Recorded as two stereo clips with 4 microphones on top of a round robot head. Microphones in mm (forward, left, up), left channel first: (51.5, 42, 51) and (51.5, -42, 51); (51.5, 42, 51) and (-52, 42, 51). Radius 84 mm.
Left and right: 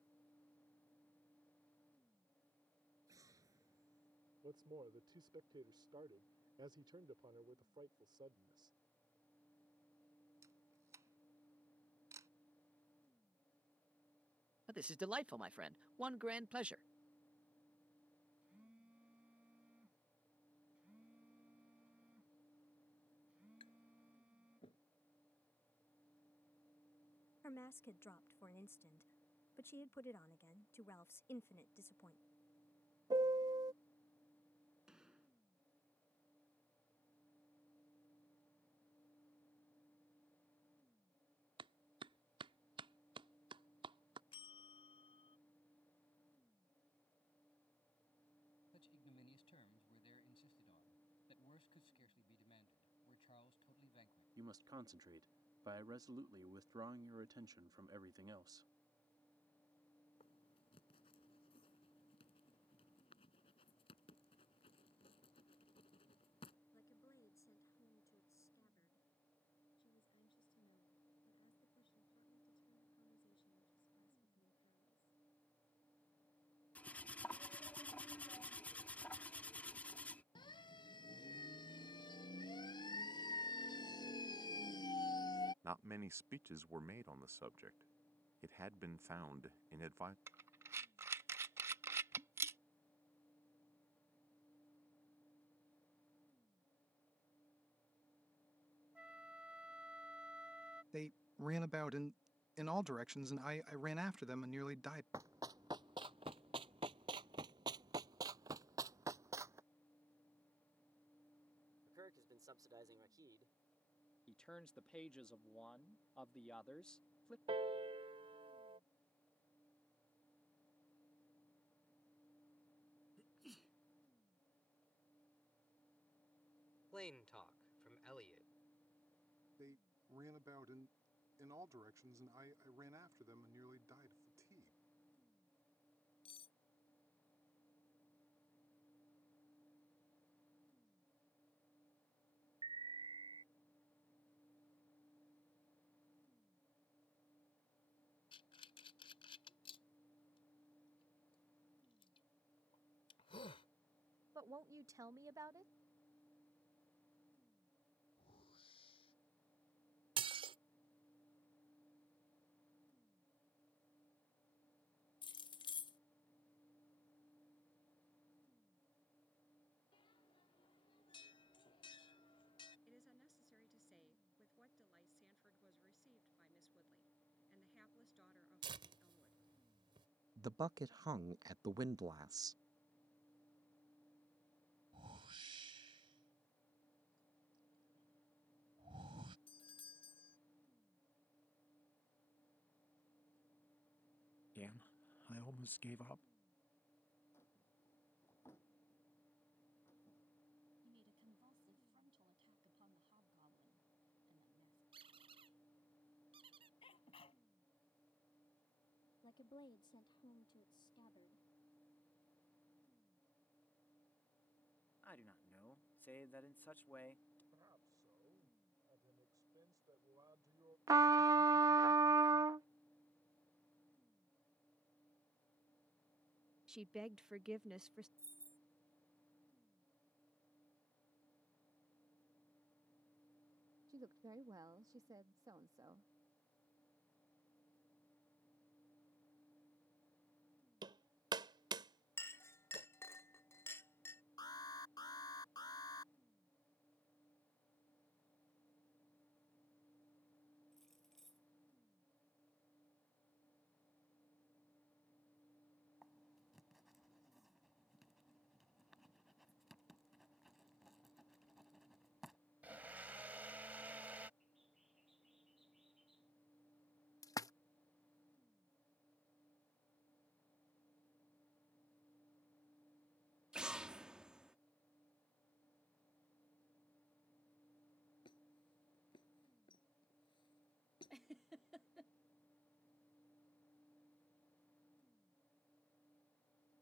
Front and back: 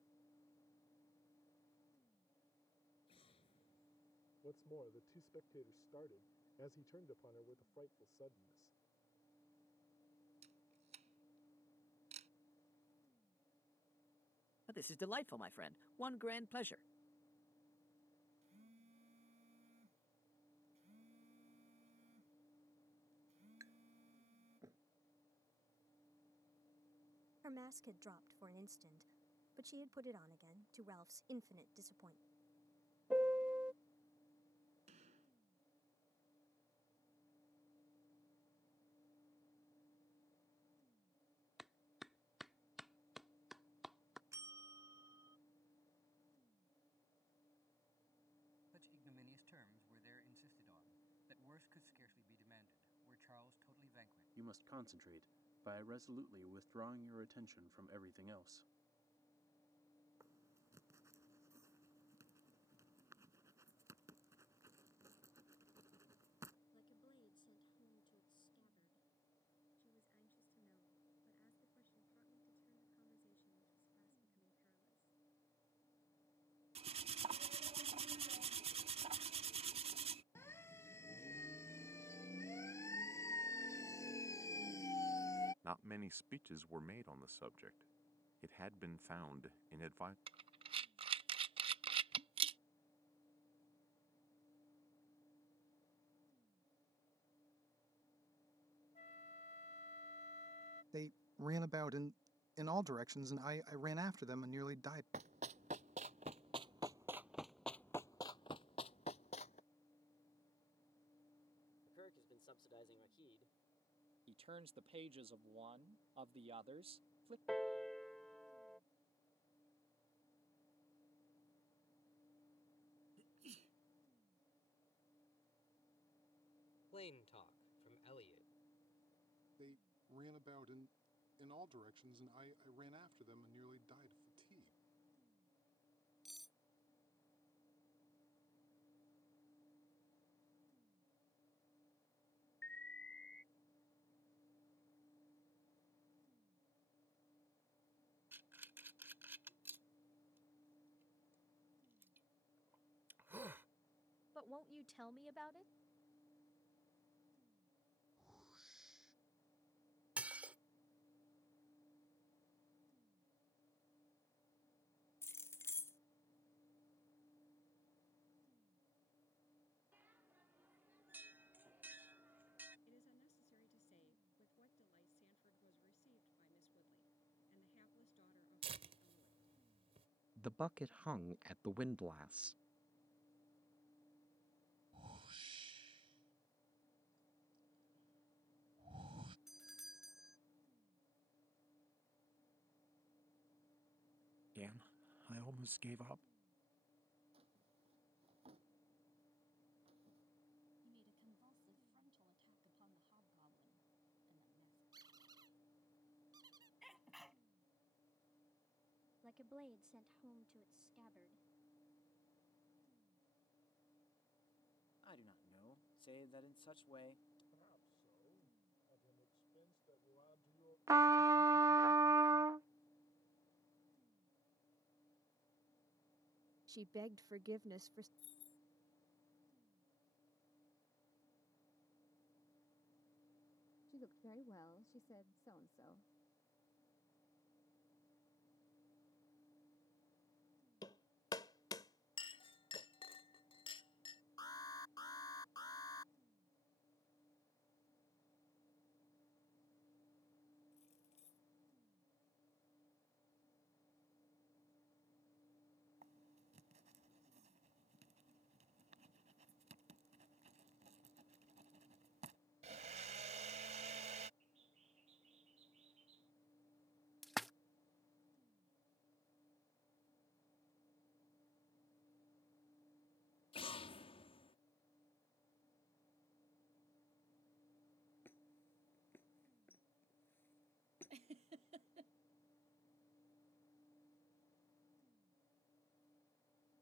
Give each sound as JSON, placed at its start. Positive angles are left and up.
{"t": 3.1, "sound": "an explosion", "azimuth_deg": -45}
{"t": 4.4, "sound": "a man speaking", "azimuth_deg": -60}
{"t": 10.4, "sound": "a camera shutter", "azimuth_deg": -155}
{"t": 14.7, "sound": "a man speaking", "azimuth_deg": -35}
{"t": 18.4, "sound": "a phone buzzing", "azimuth_deg": -170}
{"t": 23.6, "sound": "tapping", "azimuth_deg": 125}
{"t": 27.4, "sound": "a woman speaking", "azimuth_deg": 140}
{"t": 33.1, "sound": "a piano", "azimuth_deg": -100}
{"t": 34.9, "sound": "a gunshot", "azimuth_deg": -175}
{"t": 41.6, "sound": "a clap", "azimuth_deg": -90}
{"t": 44.3, "sound": "a bell", "azimuth_deg": 120}
{"t": 48.7, "sound": "a man speaking", "azimuth_deg": 120}
{"t": 54.4, "sound": "a man speaking", "azimuth_deg": -125}
{"t": 60.2, "sound": "writing", "azimuth_deg": 120}
{"t": 66.7, "sound": "a woman speaking", "azimuth_deg": 40}
{"t": 69.8, "sound": "a woman speaking", "azimuth_deg": 70}
{"t": 76.8, "sound": "cutlery clinking", "azimuth_deg": 165}
{"t": 80.3, "sound": "a siren", "azimuth_deg": 65}
{"t": 85.6, "sound": "a man speaking", "azimuth_deg": -125}
{"t": 90.3, "sound": "breathing", "azimuth_deg": -150}
{"t": 99.0, "sound": "a flute", "azimuth_deg": -10}
{"t": 100.9, "sound": "a man speaking", "azimuth_deg": -170}
{"t": 105.1, "sound": "running footsteps", "azimuth_deg": -160}
{"t": 111.9, "sound": "a man speaking", "azimuth_deg": -50}
{"t": 114.3, "sound": "a man speaking", "azimuth_deg": 170}
{"t": 117.5, "sound": "a piano", "azimuth_deg": -85}
{"t": 123.2, "sound": "a sneeze", "azimuth_deg": 180}
{"t": 126.9, "sound": "a man speaking", "azimuth_deg": 10}
{"t": 129.6, "sound": "a man speaking", "azimuth_deg": -145}
{"t": 136.2, "sound": "cutlery clinking", "azimuth_deg": 90}
{"t": 142.6, "sound": "an alarm", "azimuth_deg": -80}
{"t": 148.3, "sound": "breathing", "azimuth_deg": 110}
{"t": 154.3, "sound": "a woman speaking", "azimuth_deg": -90}
{"t": 158.2, "sound": "a whoosh", "azimuth_deg": 95}
{"t": 160.2, "sound": "dishes clattering", "azimuth_deg": -100}
{"t": 165.2, "sound": "keys jangling", "azimuth_deg": 65}
{"t": 169.9, "sound": "a bell", "azimuth_deg": 110}
{"t": 172.9, "sound": "a woman speaking", "azimuth_deg": 0}
{"t": 178.6, "sound": "tearing paper", "azimuth_deg": -135}
{"t": 180.4, "sound": "a man speaking", "azimuth_deg": -105}
{"t": 184.9, "sound": "a whoosh", "azimuth_deg": -130}
{"t": 189.5, "sound": "a doorbell", "azimuth_deg": 95}
{"t": 194.6, "sound": "a man speaking", "azimuth_deg": 130}
{"t": 197.3, "sound": "a drawer", "azimuth_deg": 160}
{"t": 200.8, "sound": "a woman speaking", "azimuth_deg": -130}
{"t": 204.9, "sound": "a squeak", "azimuth_deg": -120}
{"t": 206.8, "sound": "a sneeze", "azimuth_deg": 90}
{"t": 209.2, "sound": "a woman speaking", "azimuth_deg": 100}
{"t": 215.0, "sound": "a man speaking", "azimuth_deg": 25}
{"t": 217.5, "sound": "a man speaking", "azimuth_deg": -45}
{"t": 220.9, "sound": "a trumpet", "azimuth_deg": -125}
{"t": 226.7, "sound": "a woman speaking", "azimuth_deg": -165}
{"t": 228.2, "sound": "keys jangling", "azimuth_deg": -35}
{"t": 233.9, "sound": "a woman speaking", "azimuth_deg": -55}
{"t": 240.8, "sound": "hammering", "azimuth_deg": -60}
{"t": 242.2, "sound": "a clink", "azimuth_deg": 30}
{"t": 244.4, "sound": "an alarm", "azimuth_deg": 50}
{"t": 250.7, "sound": "keys jangling", "azimuth_deg": 5}
{"t": 256.0, "sound": "writing", "azimuth_deg": 180}
{"t": 262.6, "sound": "a blender", "azimuth_deg": -165}
{"t": 264.4, "sound": "a bird", "azimuth_deg": -175}
{"t": 267.2, "sound": "a splash", "azimuth_deg": 90}
{"t": 273.5, "sound": "an explosion", "azimuth_deg": -10}
{"t": 278.2, "sound": "a squeak", "azimuth_deg": 70}
{"t": 281.1, "sound": "a giggle", "azimuth_deg": -175}